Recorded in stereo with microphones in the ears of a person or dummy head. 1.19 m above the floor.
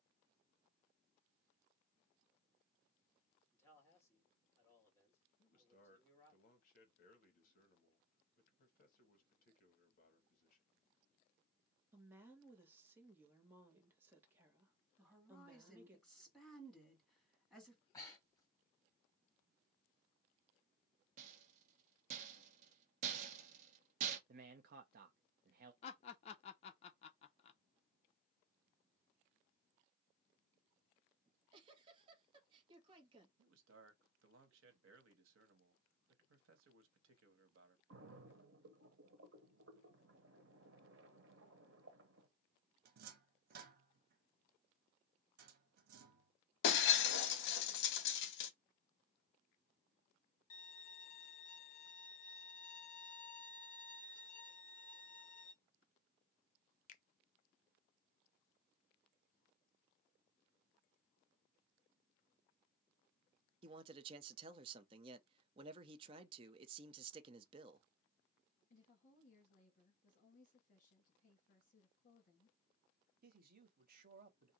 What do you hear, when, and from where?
3.5 s a man speaking: 15° left (ahead or behind), 2.5 m
5.4 s a man speaking: 55° left (ahead or behind), 1.2 m
11.9 s a woman speaking: 10° right (ahead or behind), 1.4 m
15.0 s a woman speaking: 5° left (ahead or behind), 3 m
17.9 s breathing: 20° left (ahead or behind), 1.7 m
21.2 s a rattle: 40° right (ahead or behind), 1.1 m
24.3 s a man speaking: 50° right (ahead or behind), 0.6 m
25.8 s laughter: 40° left (ahead or behind), 0.6 m
31.2 s a giggle: 25° right (ahead or behind), 1.3 m
33.4 s a man speaking: 85° right, 1.0 m
37.9 s a splash: 65° right (ahead or behind), 1.0 m
42.9 s a cupboard door: 55° right (ahead or behind), 0.8 m
46.6 s breaking glass: 65° left (ahead or behind), 0.8 m
50.5 s a violin: 50° left (ahead or behind), 1.4 m
56.9 s a finger snap: 45° left (ahead or behind), 0.5 m
63.6 s a man speaking: 25° right (ahead or behind), 0.6 m
68.7 s a woman speaking: 55° left (ahead or behind), 1.7 m
73.2 s a man speaking: 50° right (ahead or behind), 0.8 m